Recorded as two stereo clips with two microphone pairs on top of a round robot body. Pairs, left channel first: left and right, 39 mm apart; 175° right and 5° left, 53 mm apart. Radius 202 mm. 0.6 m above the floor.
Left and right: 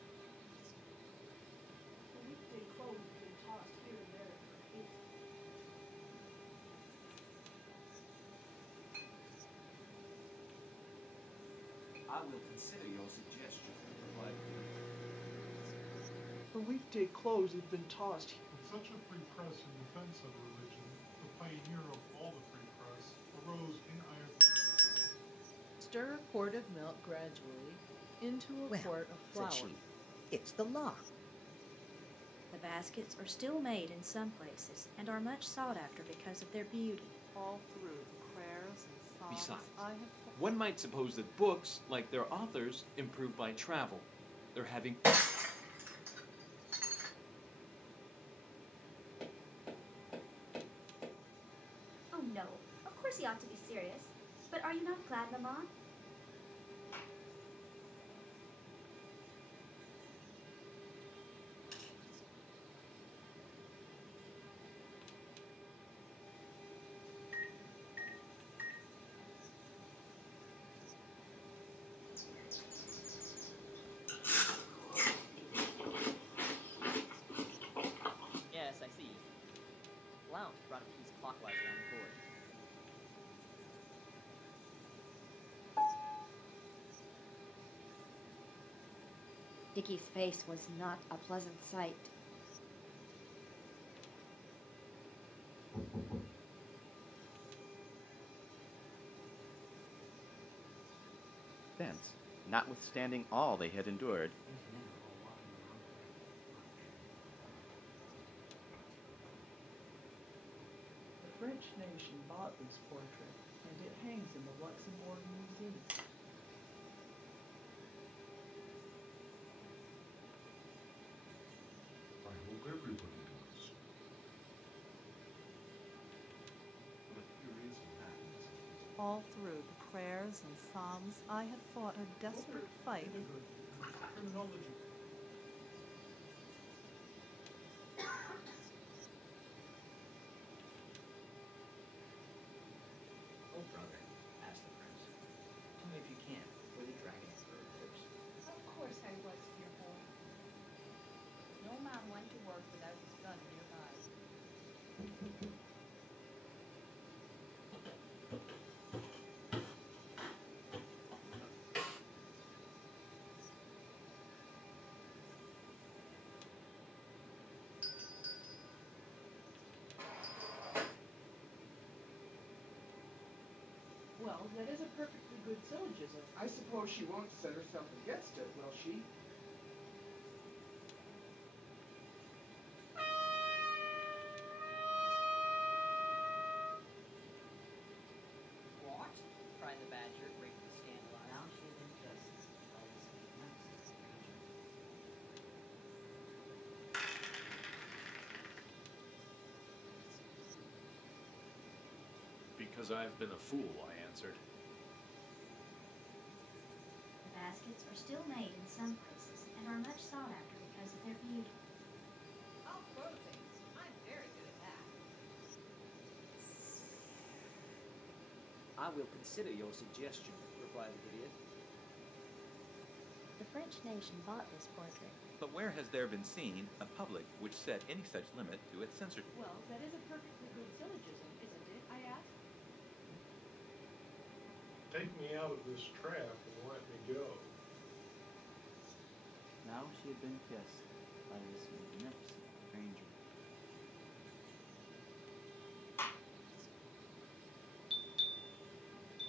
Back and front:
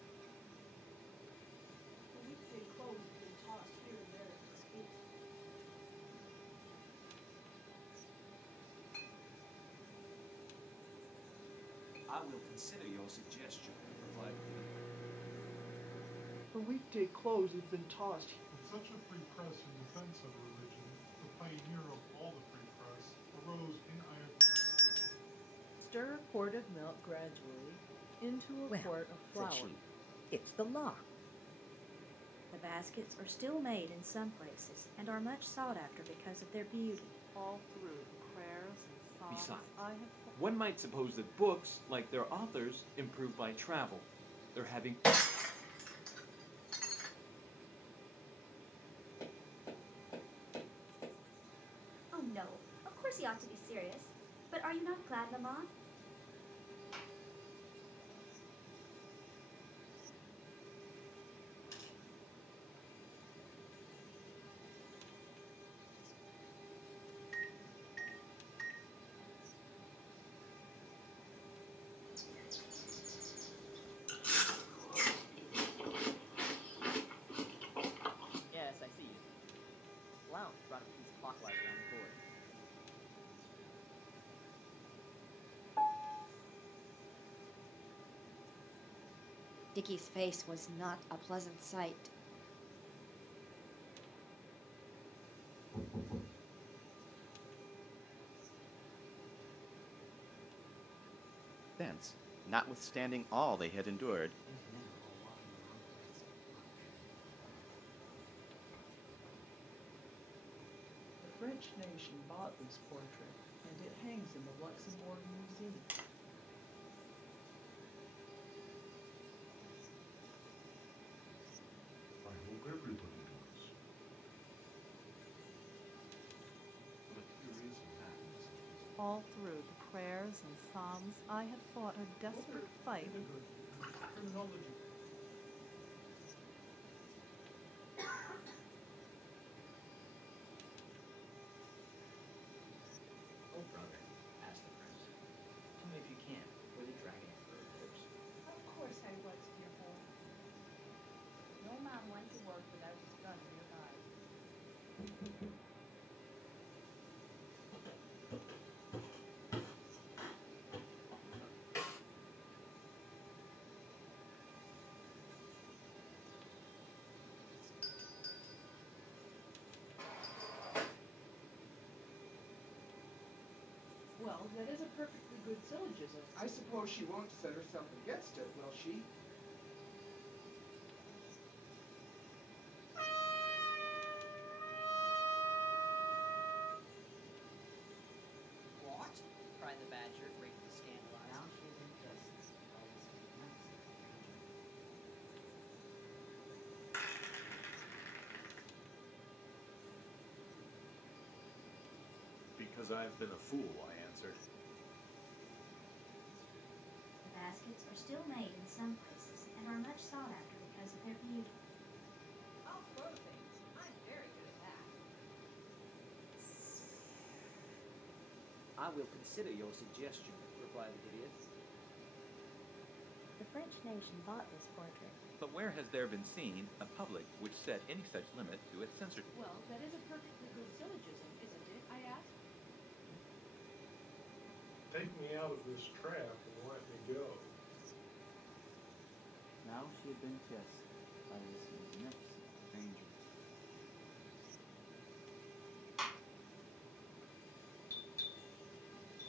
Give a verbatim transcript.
Well, we stay close, we can talk here and there and speak. I will consider your suggestion, replied Peter. For weekday clothes have been tossed. With such a free press in defense of religion, the pioneer of all the free press arose in Ireland. Stir a quart of milk gradually into a well, quart of flour. Said she, it's the law. The baskets are still made in some places and are much sought after because of their beauty. All through the prayers and psalms Besides, I have... one might suppose that books, like their authors, improve by travel. They're having... Oh no, of course he ought to be serious. But are you not glad, Mamma? Yes, I see. Blount brought a piece clockwise around the board. Dickie's face was not a pleasant sight. Thence, notwithstanding all they had endured, the French nation bought this portrait, and it hangs in the Luxembourg Museum. I hope everybody does. But here is madness. All through the prayers and psalms, I had fought a desperate fight. Criminology. Oh, brother, asked the prince. Tell me if you can, were the dragons bird lips? Of course I was, dear boy. No man went to work without his gun nearby. Well, that is a perfectly good syllogism. I suppose she won't set herself against it, will she? What? Cried the badger, greatly scandalized. Now she is just by the same method. Because I've been a fool, I answered. The baskets are still made in some places and are much sought after because of their beauty. I'll throw things. I'm very good at that. I will consider your suggestion, replied the idiot. The French nation bought this portrait. But where has there been seen a public which set any such limit to its censorship? Well, that is a perfectly good syllogism, isn't it? I asked. Take me out of this trap and let me go. Now she had been kissed by this magnificent stranger.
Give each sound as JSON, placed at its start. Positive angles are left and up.
{"t": 2.1, "sound": "a woman speaking", "azimuth_deg": -80, "distance_m": 1.8}
{"t": 8.9, "sound": "a clink", "azimuth_deg": -105, "distance_m": 2.5}
{"t": 12.1, "sound": "a man speaking", "azimuth_deg": 80, "distance_m": 1.0}
{"t": 13.6, "sound": "a microwave", "azimuth_deg": 155, "distance_m": 1.0}
{"t": 16.5, "sound": "a woman speaking", "azimuth_deg": 15, "distance_m": 1.0}
{"t": 18.5, "sound": "a man speaking", "azimuth_deg": 170, "distance_m": 3.0}
{"t": 24.4, "sound": "a doorbell", "azimuth_deg": -105, "distance_m": 1.1}
{"t": 25.8, "sound": "a woman speaking", "azimuth_deg": 165, "distance_m": 0.9}
{"t": 28.7, "sound": "a man speaking", "azimuth_deg": 140, "distance_m": 0.6}
{"t": 32.5, "sound": "a woman speaking", "azimuth_deg": -20, "distance_m": 0.8}
{"t": 37.4, "sound": "a woman speaking", "azimuth_deg": -20, "distance_m": 0.9}
{"t": 39.3, "sound": "a man speaking", "azimuth_deg": -20, "distance_m": 0.8}
{"t": 45.0, "sound": "breaking glass", "azimuth_deg": -105, "distance_m": 1.5}
{"t": 49.2, "sound": "tapping", "azimuth_deg": 175, "distance_m": 2.0}
{"t": 52.1, "sound": "a woman speaking", "azimuth_deg": -45, "distance_m": 1.5}
{"t": 56.9, "sound": "a gunshot", "azimuth_deg": 95, "distance_m": 1.1}
{"t": 61.7, "sound": "tearing paper", "azimuth_deg": 170, "distance_m": 3.0}
{"t": 67.3, "sound": "a microwave", "azimuth_deg": -90, "distance_m": 0.7}
{"t": 72.0, "sound": "a bird", "azimuth_deg": 105, "distance_m": 1.8}
{"t": 74.1, "sound": "chewing", "azimuth_deg": 120, "distance_m": 1.2}
{"t": 78.5, "sound": "a man speaking", "azimuth_deg": 170, "distance_m": 0.6}
{"t": 81.5, "sound": "a bell", "azimuth_deg": -30, "distance_m": 0.6}
{"t": 85.8, "sound": "a piano", "azimuth_deg": 130, "distance_m": 0.9}
{"t": 89.8, "sound": "a woman speaking", "azimuth_deg": 85, "distance_m": 0.7}
{"t": 95.7, "sound": "knocking", "azimuth_deg": 140, "distance_m": 2.5}
{"t": 101.8, "sound": "a man speaking", "azimuth_deg": 85, "distance_m": 0.6}
{"t": 104.5, "sound": "a man speaking", "azimuth_deg": -135, "distance_m": 2.0}
{"t": 106.9, "sound": "writing", "azimuth_deg": 170, "distance_m": 3.0}
{"t": 111.2, "sound": "a woman speaking", "azimuth_deg": -95, "distance_m": 1.4}
{"t": 115.9, "sound": "tapping", "azimuth_deg": -40, "distance_m": 0.7}
{"t": 122.2, "sound": "a man speaking", "azimuth_deg": 170, "distance_m": 3.0}
{"t": 127.1, "sound": "a man speaking", "azimuth_deg": -100, "distance_m": 2.5}
{"t": 129.0, "sound": "a woman speaking", "azimuth_deg": -20, "distance_m": 0.6}
{"t": 132.3, "sound": "a man speaking", "azimuth_deg": 160, "distance_m": 2.5}
{"t": 133.7, "sound": "a splash", "azimuth_deg": 120, "distance_m": 1.7}
{"t": 138.0, "sound": "a cough", "azimuth_deg": 140, "distance_m": 2.0}
{"t": 143.5, "sound": "a man speaking", "azimuth_deg": -55, "distance_m": 1.7}
{"t": 148.4, "sound": "a woman speaking", "azimuth_deg": 175, "distance_m": 3.0}
{"t": 151.6, "sound": "a woman speaking", "azimuth_deg": -15, "distance_m": 1.2}
{"t": 155.0, "sound": "knocking", "azimuth_deg": -115, "distance_m": 0.5}
{"t": 157.7, "sound": "a squeak", "azimuth_deg": 180, "distance_m": 1.0}
{"t": 161.8, "sound": "a snare drum", "azimuth_deg": 165, "distance_m": 2.5}
{"t": 167.8, "sound": "a doorbell", "azimuth_deg": -115, "distance_m": 1.8}
{"t": 170.0, "sound": "a sliding door", "azimuth_deg": -115, "distance_m": 0.9}
{"t": 174.2, "sound": "a woman speaking", "azimuth_deg": -125, "distance_m": 1.6}
{"t": 176.3, "sound": "a woman speaking", "azimuth_deg": -100, "distance_m": 2.0}
{"t": 182.9, "sound": "a trumpet", "azimuth_deg": -145, "distance_m": 1.2}
{"t": 188.7, "sound": "a man speaking", "azimuth_deg": 90, "distance_m": 1.4}
{"t": 191.2, "sound": "a man speaking", "azimuth_deg": 170, "distance_m": 3.0}
{"t": 196.9, "sound": "a rattle", "azimuth_deg": 175, "distance_m": 1.3}
{"t": 202.4, "sound": "a man speaking", "azimuth_deg": -170, "distance_m": 0.9}
{"t": 207.2, "sound": "a woman speaking", "azimuth_deg": 160, "distance_m": 2.5}
{"t": 212.7, "sound": "a woman speaking", "azimuth_deg": -175, "distance_m": 1.8}
{"t": 216.4, "sound": "whispering", "azimuth_deg": 125, "distance_m": 0.8}
{"t": 218.8, "sound": "a man speaking", "azimuth_deg": 35, "distance_m": 0.6}
{"t": 223.4, "sound": "a woman speaking", "azimuth_deg": -150, "distance_m": 0.8}
{"t": 225.4, "sound": "a man speaking", "azimuth_deg": -35, "distance_m": 0.6}
{"t": 229.3, "sound": "a woman speaking", "azimuth_deg": 120, "distance_m": 1.0}
{"t": 233.1, "sound": "a whoosh", "azimuth_deg": -110, "distance_m": 1.3}
{"t": 234.9, "sound": "a man speaking", "azimuth_deg": -165, "distance_m": 2.0}
{"t": 239.6, "sound": "a man speaking", "azimuth_deg": -155, "distance_m": 0.7}
{"t": 246.0, "sound": "a gunshot", "azimuth_deg": 90, "distance_m": 1.1}
{"t": 247.9, "sound": "a bell", "azimuth_deg": -170, "distance_m": 2.5}